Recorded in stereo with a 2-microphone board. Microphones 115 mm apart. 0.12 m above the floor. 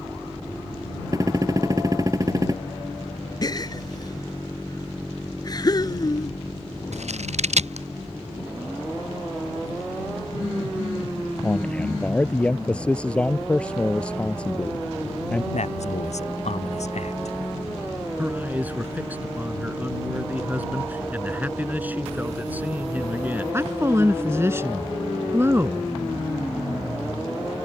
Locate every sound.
1.1 s a gunshot: 30° right (ahead or behind)
3.4 s a gasp: 35° left (ahead or behind)
6.9 s scissors: 70° right (ahead or behind)
11.4 s a man speaking: 10° left (ahead or behind)
15.5 s a man speaking: 75° left (ahead or behind)
18.2 s a man speaking: 15° right (ahead or behind)
23.5 s a woman speaking: 20° right (ahead or behind)